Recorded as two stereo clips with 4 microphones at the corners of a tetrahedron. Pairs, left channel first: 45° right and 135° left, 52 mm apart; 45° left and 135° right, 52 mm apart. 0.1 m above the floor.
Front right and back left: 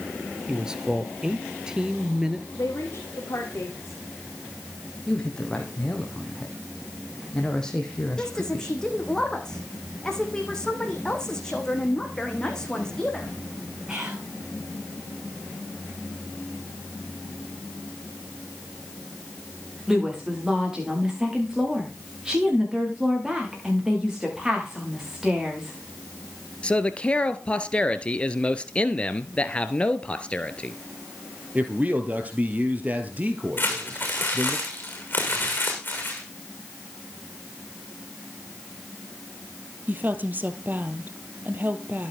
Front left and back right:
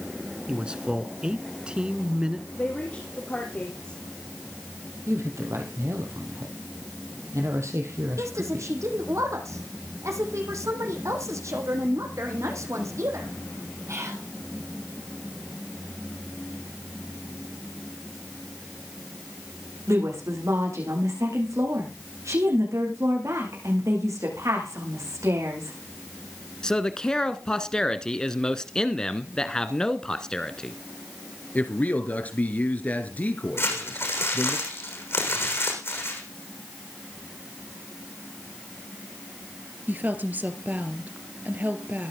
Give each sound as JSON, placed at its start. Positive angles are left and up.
{"t": 0.5, "sound": "a man speaking", "azimuth_deg": -170, "distance_m": 1.8}
{"t": 2.5, "sound": "a woman speaking", "azimuth_deg": -15, "distance_m": 4.0}
{"t": 5.1, "sound": "a man speaking", "azimuth_deg": -120, "distance_m": 3.5}
{"t": 8.2, "sound": "a woman speaking", "azimuth_deg": -120, "distance_m": 4.5}
{"t": 13.9, "sound": "whispering", "azimuth_deg": -150, "distance_m": 4.5}
{"t": 19.9, "sound": "a woman speaking", "azimuth_deg": -145, "distance_m": 8.5}
{"t": 26.6, "sound": "a man speaking", "azimuth_deg": -15, "distance_m": 1.3}
{"t": 31.6, "sound": "a man speaking", "azimuth_deg": 90, "distance_m": 2.0}
{"t": 33.6, "sound": "crumpling", "azimuth_deg": 5, "distance_m": 6.5}
{"t": 39.9, "sound": "a woman speaking", "azimuth_deg": 180, "distance_m": 2.0}